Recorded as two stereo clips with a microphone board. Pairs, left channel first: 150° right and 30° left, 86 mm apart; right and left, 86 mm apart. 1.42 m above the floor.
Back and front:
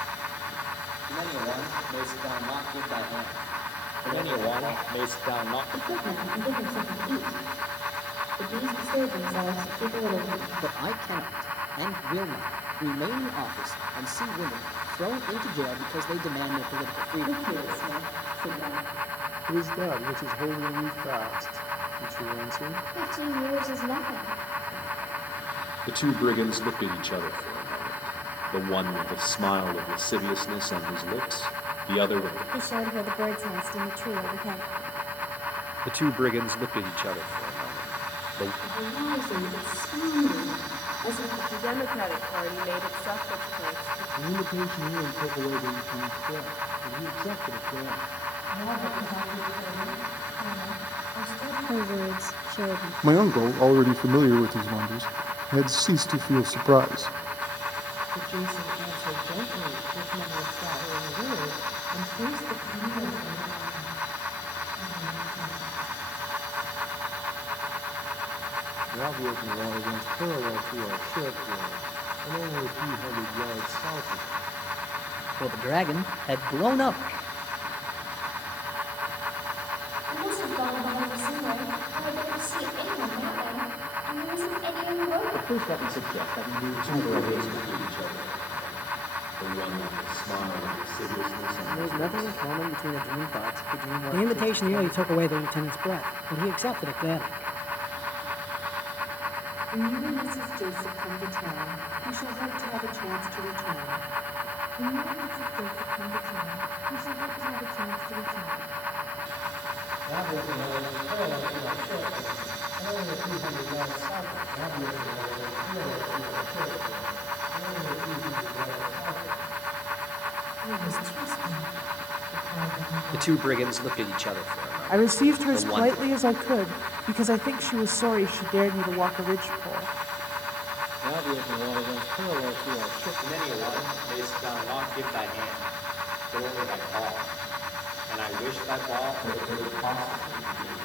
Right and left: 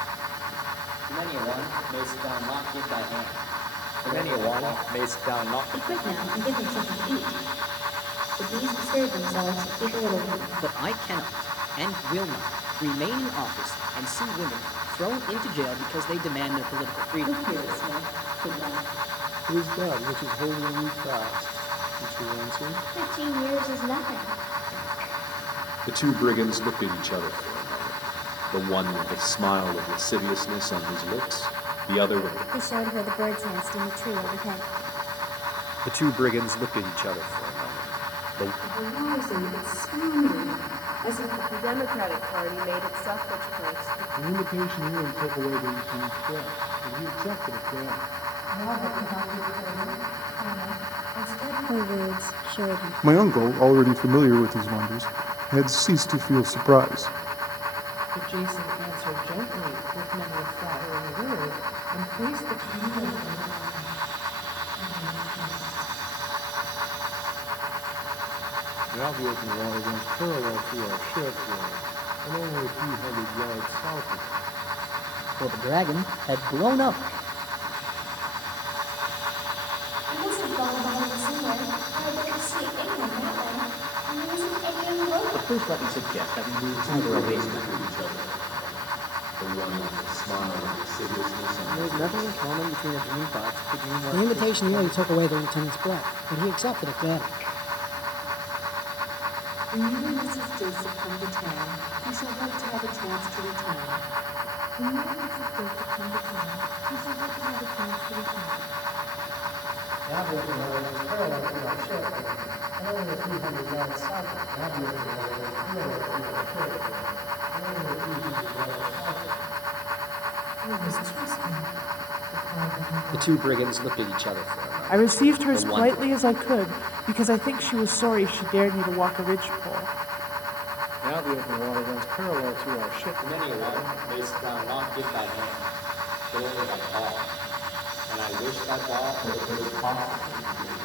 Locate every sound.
1.1 s a man speaking: 60° left, 4 m
4.1 s a man speaking: 150° right, 1.4 m
5.7 s a woman speaking: 10° left, 4.5 m
10.6 s a man speaking: 10° right, 1.0 m
17.2 s a woman speaking: 45° left, 3 m
19.5 s a man speaking: 80° left, 0.9 m
22.9 s a woman speaking: 15° right, 3 m
25.9 s a man speaking: 130° right, 1.4 m
32.5 s a woman speaking: 35° right, 1.4 m
35.9 s a man speaking: 35° right, 0.5 m
38.6 s a woman speaking: 125° right, 4 m
41.5 s a woman speaking: 145° left, 1.9 m
44.2 s a man speaking: 170° right, 1.2 m
48.5 s a woman speaking: 160° right, 9 m
51.7 s a woman speaking: 70° left, 0.6 m
53.0 s a man speaking: 50° left, 0.6 m
58.1 s a woman speaking: 60° left, 2 m
62.6 s a woman speaking: 140° left, 10 m
68.9 s a man speaking: 20° right, 1.3 m
75.4 s a man speaking: 125° left, 0.7 m
80.1 s a woman speaking: 60° left, 8.5 m
85.3 s a man speaking: 175° right, 2.0 m
86.7 s a man speaking: 140° right, 6.5 m
91.7 s a man speaking: 155° left, 1.4 m
94.1 s a man speaking: 85° right, 0.5 m
99.7 s a woman speaking: 35° right, 3.5 m
104.8 s a woman speaking: 50° right, 2 m
110.1 s a man speaking: 40° left, 7 m
114.5 s a man speaking: 45° left, 8.5 m
120.6 s a woman speaking: 50° right, 6.5 m
123.1 s a man speaking: 115° left, 0.8 m
124.9 s a woman speaking: 25° right, 0.8 m
131.0 s a man speaking: 5° left, 1.6 m
133.2 s a man speaking: 110° left, 4 m
139.2 s a man speaking: 165° right, 8 m